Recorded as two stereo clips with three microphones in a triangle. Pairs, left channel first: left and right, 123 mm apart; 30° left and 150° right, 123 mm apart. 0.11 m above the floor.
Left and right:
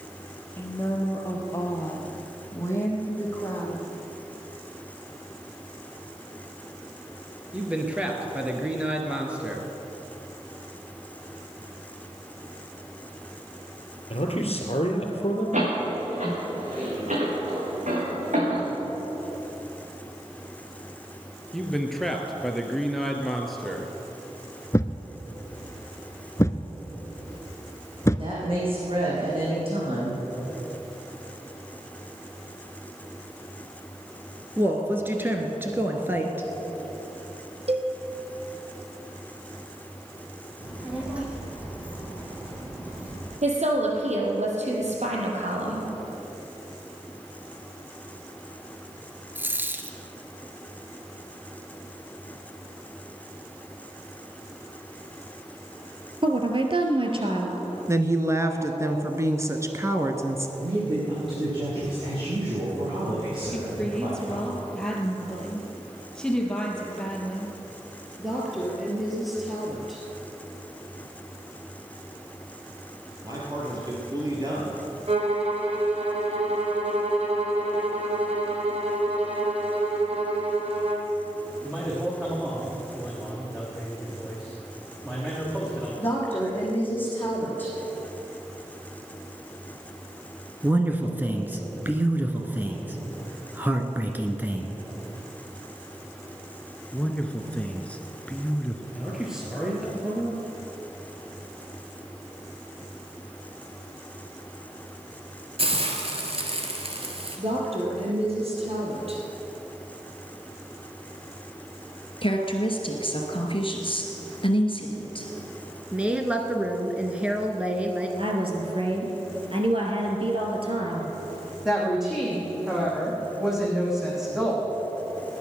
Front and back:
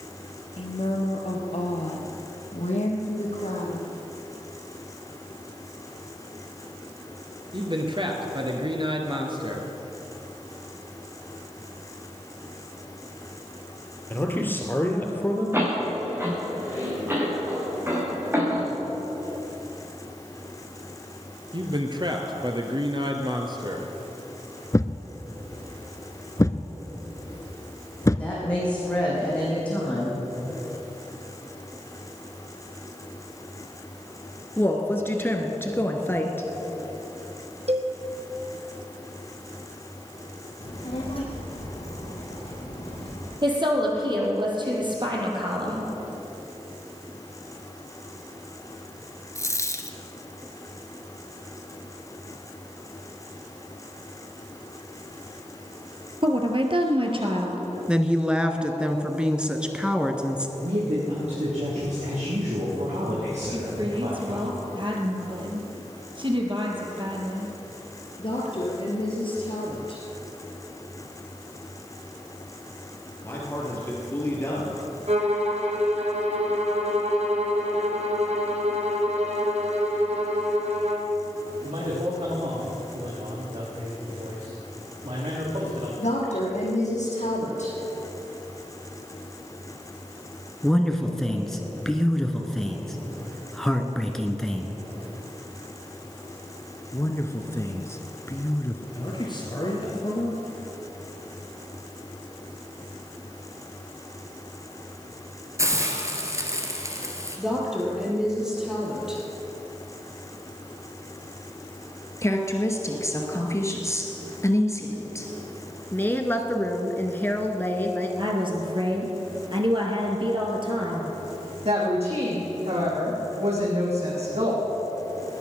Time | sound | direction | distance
0.6 | a woman speaking | 25° left | 1.7 m
7.5 | a man speaking | 165° right | 1.9 m
14.1 | a man speaking | 100° left | 2 m
15.5 | a door slam | 80° right | 6 m
21.5 | a man speaking | 175° left | 1.6 m
24.7 | a thud | 55° left | 0.6 m
28.2 | a woman speaking | 50° right | 6 m
34.6 | a woman speaking | 30° right | 1.4 m
37.7 | a cowbell | 120° right | 1.4 m
40.6 | a child speaking | 10° right | 4.5 m
43.4 | a woman speaking | 100° right | 3 m
49.4 | a dropped coin | 25° right | 0.8 m
56.2 | a woman speaking | 120° right | 1.9 m
57.9 | a woman speaking | 80° right | 1.1 m
60.6 | a woman speaking | 135° right | 5 m
63.5 | a woman speaking | 175° left | 3 m
68.2 | a woman speaking | straight ahead | 2.5 m
73.2 | a man speaking | 40° right | 3 m
75.1 | a violin | 125° right | 1.8 m
81.6 | a man speaking | 175° right | 6 m
86.0 | a woman speaking | 15° left | 5 m
90.6 | a man speaking | 50° right | 1.4 m
96.9 | a man speaking | 30° left | 1.1 m
99.0 | a man speaking | 5° right | 2.5 m
105.6 | a hiss | 90° right | 1.7 m
107.4 | a woman speaking | 65° right | 3.5 m
112.2 | a woman speaking | 85° left | 1.8 m
115.9 | a woman speaking | 25° right | 1.4 m
118.2 | a woman speaking | 115° right | 2.5 m
121.7 | a woman speaking | 175° right | 5 m